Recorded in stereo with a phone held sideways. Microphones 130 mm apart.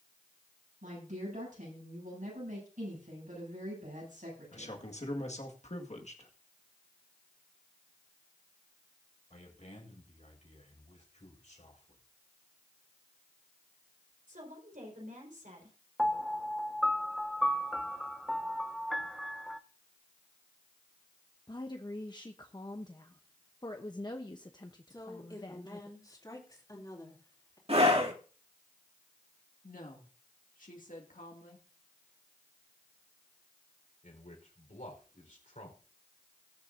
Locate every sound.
0.8 s a woman speaking: 90° right, 9 m
4.5 s a man speaking: 60° left (ahead or behind), 1.9 m
9.3 s a man speaking: 65° left (ahead or behind), 5 m
14.3 s a woman speaking: 90° right, 4.5 m
16.0 s a piano: centre (ahead or behind), 0.6 m
21.5 s a woman speaking: 35° left (ahead or behind), 0.9 m
24.9 s a woman speaking: 30° left (ahead or behind), 3 m
27.7 s a scream: 50° right (ahead or behind), 2.5 m
29.6 s a woman speaking: 85° left, 2.5 m
34.0 s a man speaking: 85° left, 4.5 m